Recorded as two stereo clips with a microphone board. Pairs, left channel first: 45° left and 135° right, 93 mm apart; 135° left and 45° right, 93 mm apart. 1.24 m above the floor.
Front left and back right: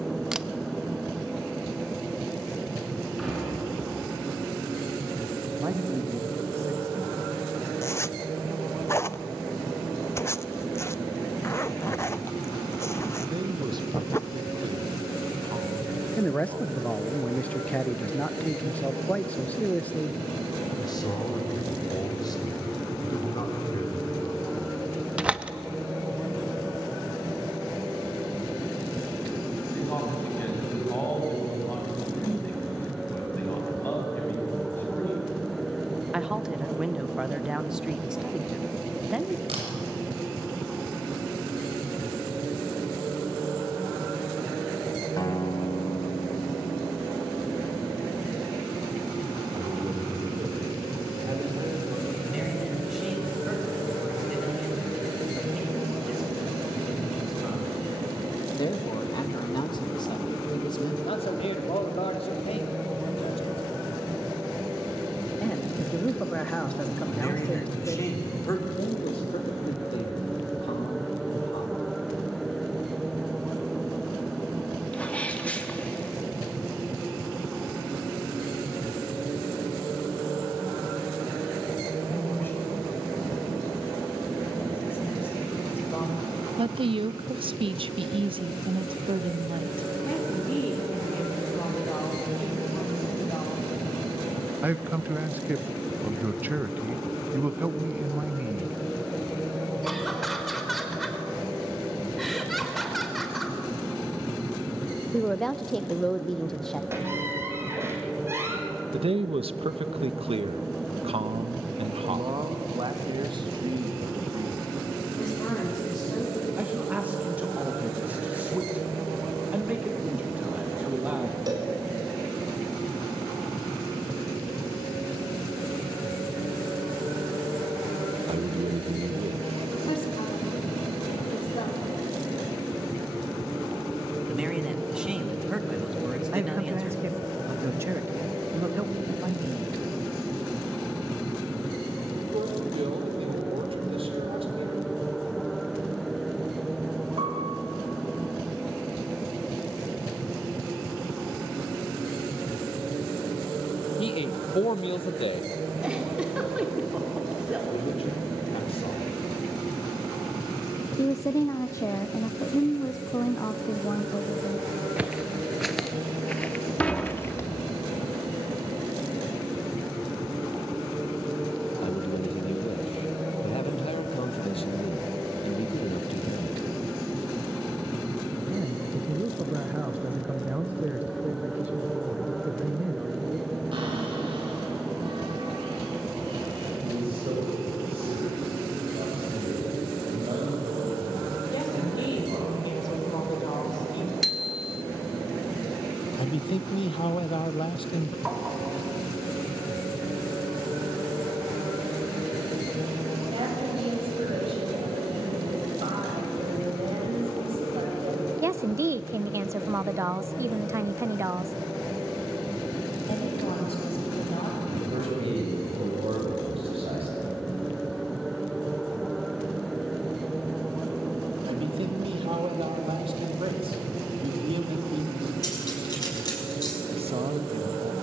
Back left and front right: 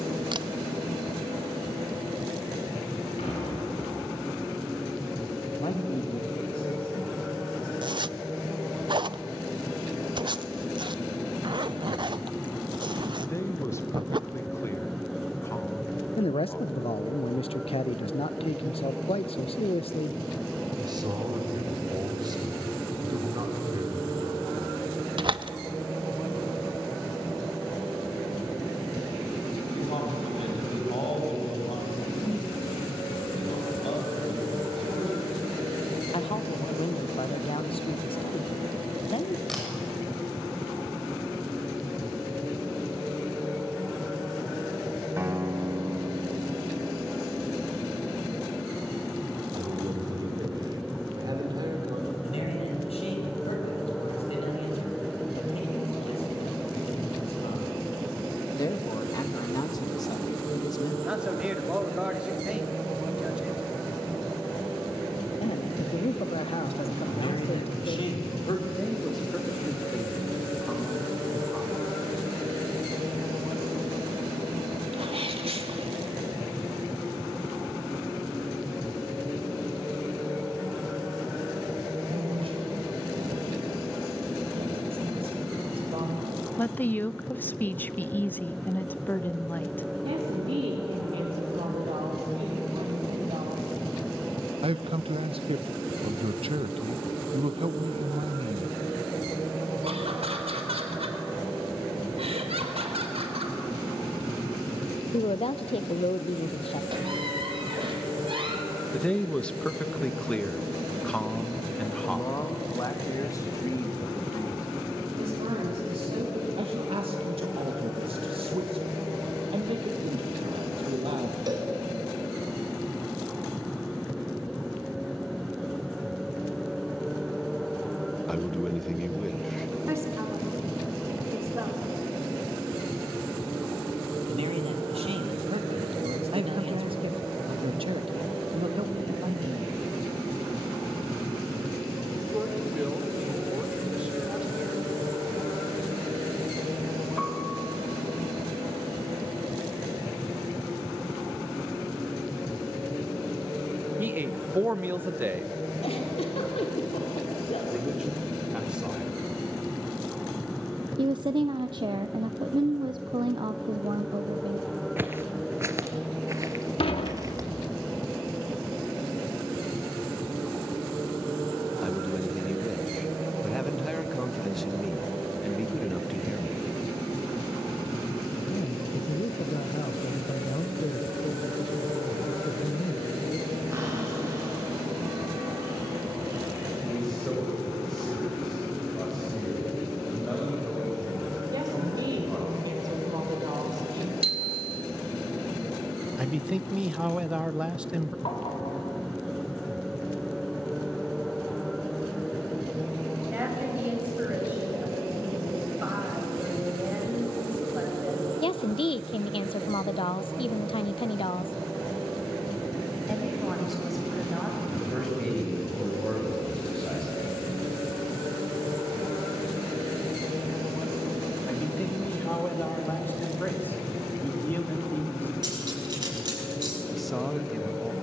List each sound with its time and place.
0.3 s a camera shutter: 55° right, 0.7 m
3.2 s dishes clattering: 135° left, 9 m
5.6 s a man speaking: 165° left, 1.9 m
7.8 s a zipper: 15° right, 0.5 m
13.2 s a man speaking: 165° right, 0.9 m
16.2 s a man speaking: 120° left, 0.7 m
20.8 s a man speaking: straight ahead, 4 m
25.2 s a door slam: 60° right, 0.8 m
29.7 s a man speaking: 115° left, 7 m
36.1 s a woman speaking: 140° left, 1.1 m
39.5 s a camera shutter: 140° right, 6.5 m
45.2 s a guitar: 10° left, 1.5 m
49.5 s a man speaking: 90° right, 4 m
52.2 s a man speaking: 140° left, 6 m
58.5 s a woman speaking: 85° left, 1.2 m
61.0 s a man speaking: 35° left, 2.5 m
65.4 s a man speaking: 120° left, 1.9 m
67.1 s a man speaking: 105° left, 3 m
68.7 s a man speaking: 45° left, 1.9 m
74.9 s a sneeze: 30° right, 3 m
82.1 s a woman speaking: 25° right, 6 m
86.6 s a woman speaking: 155° right, 0.5 m
90.0 s a woman speaking: 25° right, 3.5 m
94.6 s a man speaking: 65° right, 0.8 m
99.8 s laughter: 45° right, 4 m
105.1 s a woman speaking: 130° left, 0.6 m
106.9 s a squeak: 75° right, 4 m
108.9 s a man speaking: 145° right, 1.0 m
112.0 s a man speaking: 170° right, 1.9 m
115.1 s a woman speaking: 25° right, 6 m
116.5 s a man speaking: 65° right, 1.8 m
121.5 s a cowbell: 90° right, 4.5 m
128.3 s a man speaking: 140° right, 0.6 m
129.9 s a woman speaking: 20° left, 4 m
134.2 s a man speaking: 55° right, 2 m
136.3 s a man speaking: 70° right, 1.5 m
142.1 s a man speaking: 125° right, 4 m
147.2 s a piano: 145° right, 6.5 m
154.0 s a man speaking: 25° left, 0.8 m
155.8 s a giggle: 145° left, 3 m
157.7 s a man speaking: 35° left, 3.5 m
161.0 s a woman speaking: 10° right, 0.6 m
165.0 s footsteps: 80° right, 1.3 m; by 167.5 s 5° right, 1.7 m
166.8 s dishes clattering: 120° left, 1.5 m
171.8 s a man speaking: 50° left, 0.7 m
178.5 s a man speaking: 155° left, 1.0 m
183.7 s a cupboard door: 110° right, 8.5 m
186.8 s a man speaking: 140° right, 5.5 m
191.5 s a woman speaking: 5° left, 5 m
194.2 s a bicycle bell: 45° right, 2.5 m
196.2 s a man speaking: 35° left, 0.6 m
198.2 s tapping: 150° left, 3 m
203.3 s a woman speaking: 115° right, 8.5 m
208.4 s a woman speaking: 165° left, 0.5 m
213.1 s a woman speaking: 45° left, 6.5 m
214.7 s a man speaking: 145° right, 9.5 m
221.5 s a man speaking: 155° right, 3 m
225.4 s cutlery clinking: straight ahead, 6 m
226.9 s a man speaking: 135° right, 1.6 m